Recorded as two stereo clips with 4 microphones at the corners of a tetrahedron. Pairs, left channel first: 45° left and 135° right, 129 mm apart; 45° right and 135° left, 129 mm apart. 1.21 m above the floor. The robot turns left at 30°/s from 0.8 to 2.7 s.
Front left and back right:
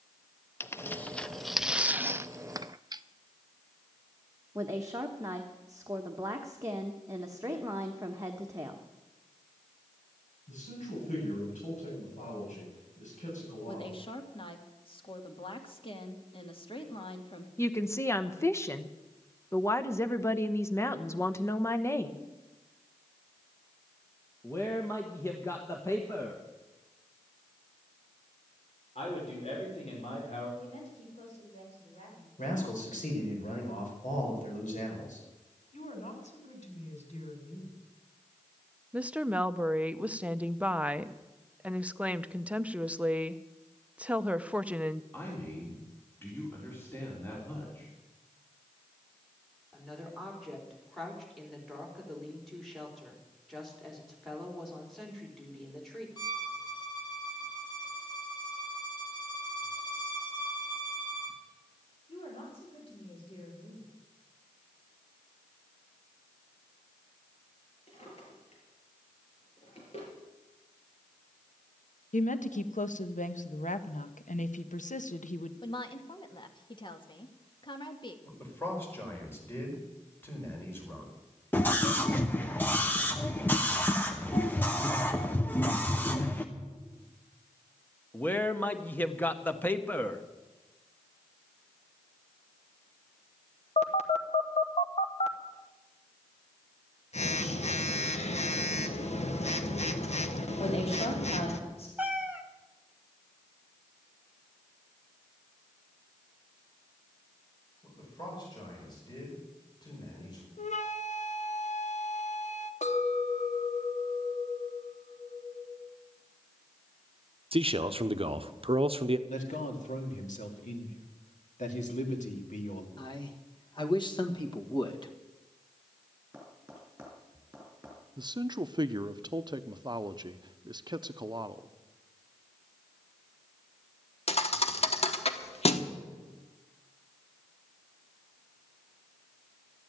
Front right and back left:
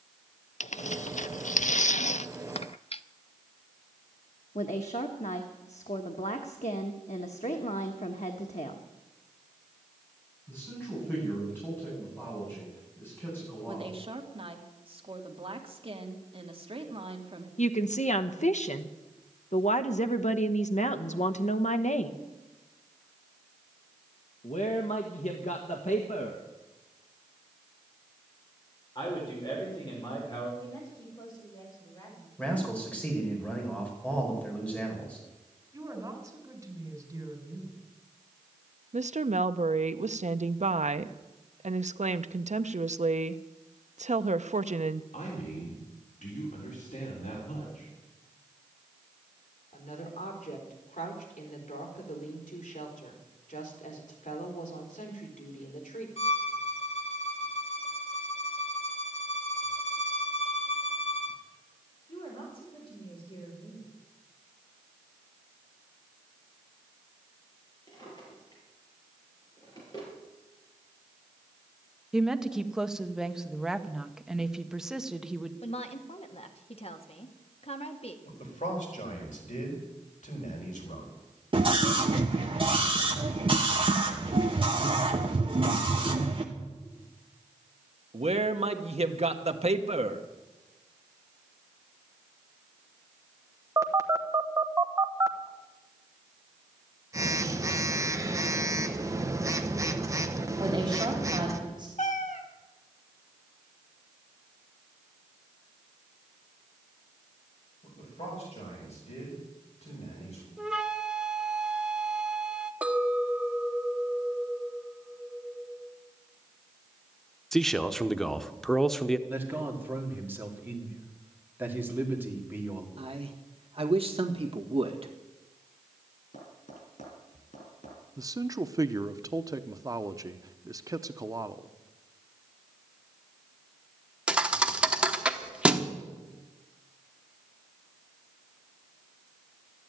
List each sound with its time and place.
0.6 s tearing paper: 25° right, 0.5 m; by 3.0 s 80° right, 0.5 m
4.5 s a woman speaking: 70° right, 1.1 m
10.5 s a man speaking: 30° left, 8.5 m
13.7 s a woman speaking: 90° left, 1.9 m
17.6 s a woman speaking: 25° right, 0.9 m
24.4 s a man speaking: 25° right, 1.4 m
28.9 s a man speaking: 10° left, 5 m
30.6 s a woman speaking: 15° left, 6.5 m
32.4 s a man speaking: 35° left, 4.5 m
35.7 s a woman speaking: 70° left, 4 m
38.9 s a woman speaking: 145° left, 0.6 m
45.1 s a man speaking: 30° right, 4 m
49.7 s a woman speaking: 45° right, 4 m
56.2 s a violin: 10° right, 2.5 m
62.1 s a woman speaking: 5° left, 5 m
67.9 s a drawer: 10° left, 5.5 m
72.1 s a woman speaking: 50° left, 0.9 m
75.6 s a woman speaking: 5° right, 1.5 m
78.2 s a man speaking: 30° right, 4.5 m
81.5 s a scream: 115° left, 0.8 m
88.1 s a man speaking: 120° left, 1.1 m
93.8 s a phone buzzing: 70° left, 1.0 m
100.6 s a woman speaking: 80° left, 3 m
102.0 s a cat meowing: 60° right, 1.8 m
107.8 s a man speaking: 10° right, 7 m
110.6 s a flute: 50° left, 0.8 m
112.8 s a clink: 55° left, 1.2 m
117.5 s a man speaking: 130° right, 0.8 m
119.3 s a man speaking: 60° left, 2.5 m
123.0 s a man speaking: 95° left, 1.7 m
126.3 s tapping: 60° right, 4.5 m
128.2 s a man speaking: 175° right, 0.7 m
134.3 s a thud: 55° left, 1.0 m